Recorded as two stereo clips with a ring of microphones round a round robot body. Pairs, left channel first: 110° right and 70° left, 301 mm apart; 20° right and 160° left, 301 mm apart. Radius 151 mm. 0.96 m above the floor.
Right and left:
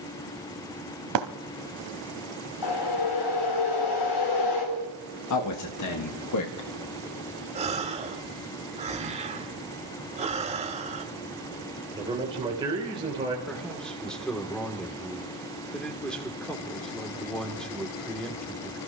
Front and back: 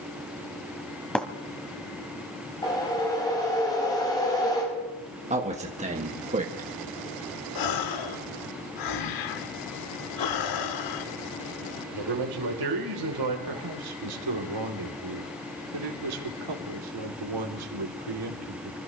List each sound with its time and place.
1.1 s breaking glass: 65° left, 1.3 m
2.6 s a whoosh: 100° right, 5 m
5.3 s a man speaking: 135° right, 1.5 m
7.5 s a gasp: straight ahead, 1.2 m
11.9 s a man speaking: 140° left, 3 m
13.5 s a man speaking: 160° left, 2.5 m